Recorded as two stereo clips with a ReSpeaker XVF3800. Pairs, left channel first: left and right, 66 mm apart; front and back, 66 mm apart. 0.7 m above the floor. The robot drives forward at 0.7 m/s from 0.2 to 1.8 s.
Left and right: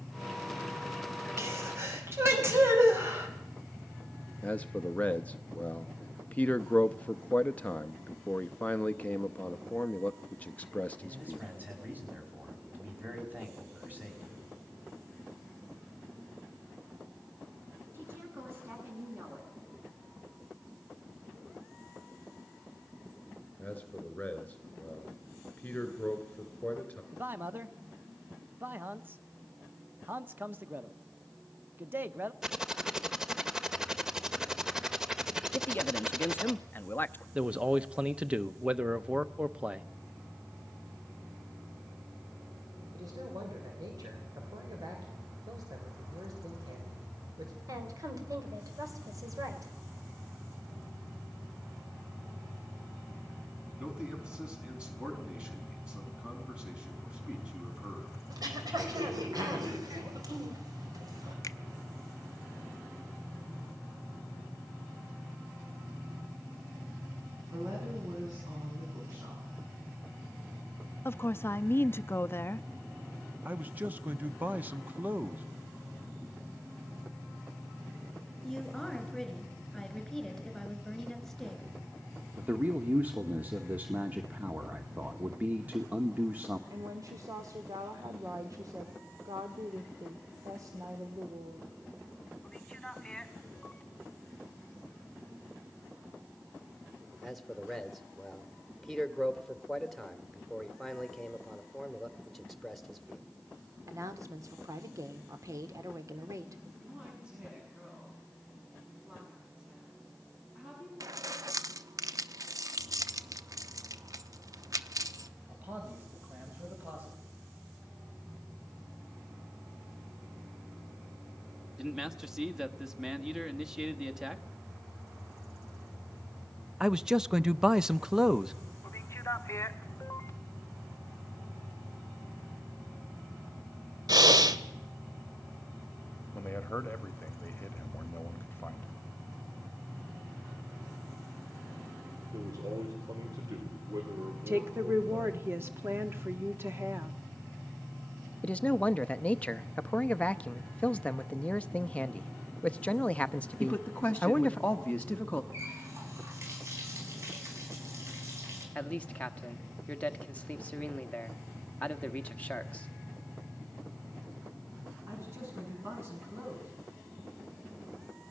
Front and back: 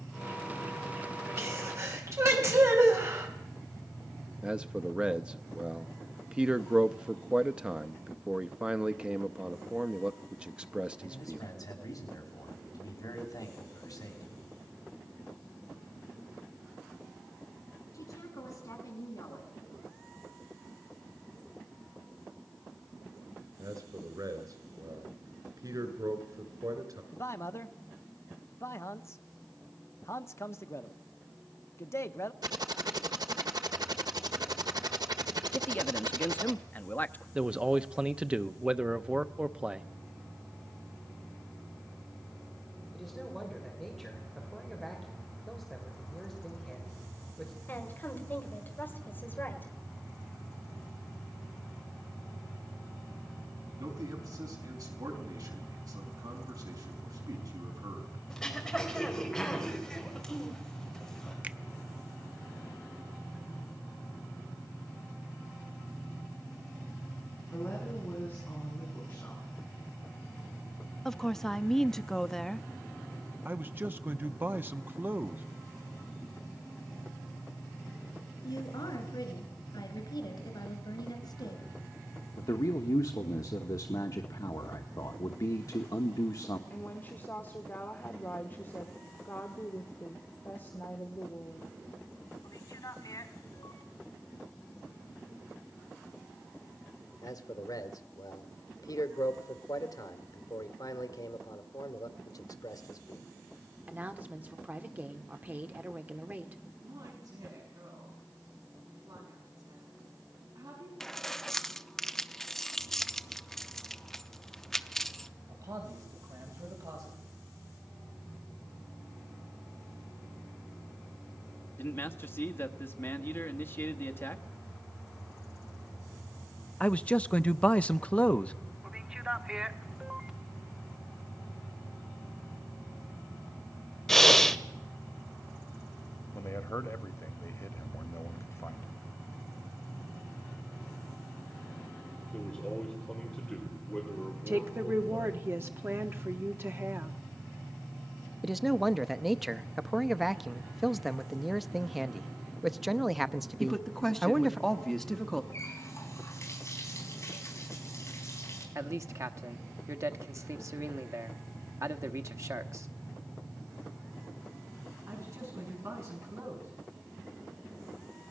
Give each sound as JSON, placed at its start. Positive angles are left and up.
{"t": 1.4, "sound": "a sneeze", "azimuth_deg": -135, "distance_m": 4.5}
{"t": 4.4, "sound": "a man speaking", "azimuth_deg": 125, "distance_m": 0.5}
{"t": 11.0, "sound": "a man speaking", "azimuth_deg": -25, "distance_m": 5.5}
{"t": 17.9, "sound": "a woman speaking", "azimuth_deg": -35, "distance_m": 8.5}
{"t": 23.6, "sound": "a man speaking", "azimuth_deg": 160, "distance_m": 3.5}
{"t": 27.1, "sound": "a man speaking", "azimuth_deg": -40, "distance_m": 0.9}
{"t": 32.4, "sound": "typing on a keyboard", "azimuth_deg": -170, "distance_m": 1.1}
{"t": 35.5, "sound": "a man speaking", "azimuth_deg": 45, "distance_m": 0.6}
{"t": 37.4, "sound": "a man speaking", "azimuth_deg": -130, "distance_m": 0.7}
{"t": 42.9, "sound": "a man speaking", "azimuth_deg": -90, "distance_m": 3.5}
{"t": 47.7, "sound": "a woman speaking", "azimuth_deg": -60, "distance_m": 3.0}
{"t": 53.8, "sound": "a man speaking", "azimuth_deg": -165, "distance_m": 5.0}
{"t": 58.3, "sound": "throat clearing", "azimuth_deg": -85, "distance_m": 4.0}
{"t": 61.4, "sound": "a finger snap", "azimuth_deg": 115, "distance_m": 0.5}
{"t": 67.5, "sound": "a woman speaking", "azimuth_deg": -65, "distance_m": 7.0}
{"t": 71.0, "sound": "a woman speaking", "azimuth_deg": 75, "distance_m": 0.5}
{"t": 73.5, "sound": "a man speaking", "azimuth_deg": -140, "distance_m": 0.8}
{"t": 78.4, "sound": "a woman speaking", "azimuth_deg": 5, "distance_m": 3.0}
{"t": 82.4, "sound": "a man speaking", "azimuth_deg": -25, "distance_m": 1.1}
{"t": 86.7, "sound": "a woman speaking", "azimuth_deg": -60, "distance_m": 1.5}
{"t": 92.4, "sound": "a man speaking", "azimuth_deg": 5, "distance_m": 2.5}
{"t": 97.2, "sound": "a man speaking", "azimuth_deg": 0, "distance_m": 1.9}
{"t": 103.9, "sound": "a woman speaking", "azimuth_deg": -120, "distance_m": 1.7}
{"t": 106.8, "sound": "a woman speaking", "azimuth_deg": -165, "distance_m": 7.0}
{"t": 111.0, "sound": "keys jangling", "azimuth_deg": -85, "distance_m": 0.8}
{"t": 115.5, "sound": "a man speaking", "azimuth_deg": -150, "distance_m": 4.5}
{"t": 121.8, "sound": "a man speaking", "azimuth_deg": -15, "distance_m": 1.3}
{"t": 126.8, "sound": "a man speaking", "azimuth_deg": -30, "distance_m": 0.5}
{"t": 128.8, "sound": "a man speaking", "azimuth_deg": 105, "distance_m": 0.8}
{"t": 134.1, "sound": "breathing", "azimuth_deg": -85, "distance_m": 1.0}
{"t": 136.3, "sound": "a man speaking", "azimuth_deg": 35, "distance_m": 1.1}
{"t": 142.3, "sound": "a man speaking", "azimuth_deg": -80, "distance_m": 3.0}
{"t": 144.5, "sound": "a woman speaking", "azimuth_deg": -135, "distance_m": 1.4}
{"t": 148.4, "sound": "a man speaking", "azimuth_deg": 95, "distance_m": 0.6}
{"t": 153.6, "sound": "a woman speaking", "azimuth_deg": 75, "distance_m": 0.8}
{"t": 155.5, "sound": "a running tap", "azimuth_deg": -45, "distance_m": 4.5}
{"t": 158.8, "sound": "a man speaking", "azimuth_deg": 155, "distance_m": 1.0}
{"t": 165.1, "sound": "a man speaking", "azimuth_deg": -140, "distance_m": 8.0}